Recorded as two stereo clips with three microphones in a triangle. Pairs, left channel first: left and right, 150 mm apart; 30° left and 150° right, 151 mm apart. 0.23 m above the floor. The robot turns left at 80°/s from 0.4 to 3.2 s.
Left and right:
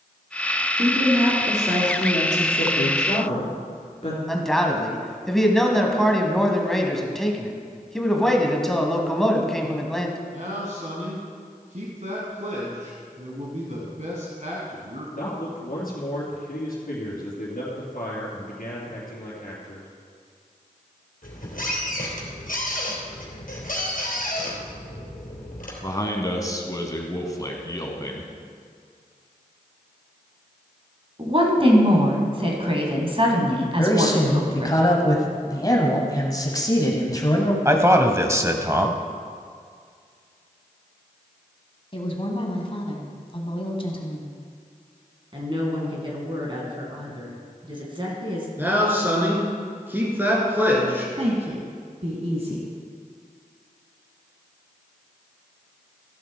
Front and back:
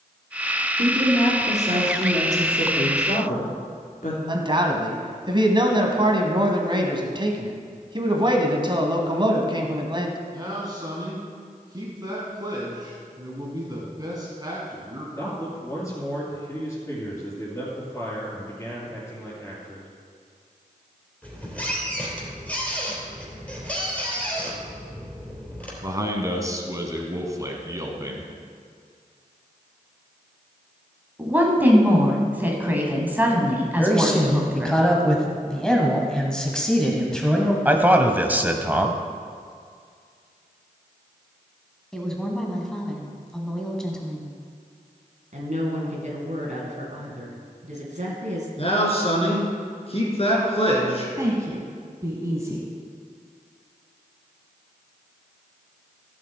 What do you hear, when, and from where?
0.8 s a woman speaking: 120° right, 4 m; by 4.2 s 45° left, 4 m
4.3 s a man speaking: 175° left, 1.5 m
10.3 s a man speaking: 95° right, 1.8 m
15.2 s a man speaking: 100° left, 3 m
21.2 s a squeak: 110° left, 3 m
25.8 s a man speaking: 150° left, 1.5 m
31.2 s a woman speaking: 80° right, 1.9 m
33.8 s a man speaking: 110° left, 1.6 m
37.6 s a man speaking: 100° right, 0.9 m
41.9 s a woman speaking: 115° left, 1.9 m
45.3 s a woman speaking: 135° right, 2.5 m
48.6 s a man speaking: 15° right, 3 m
51.2 s a woman speaking: 90° right, 1.5 m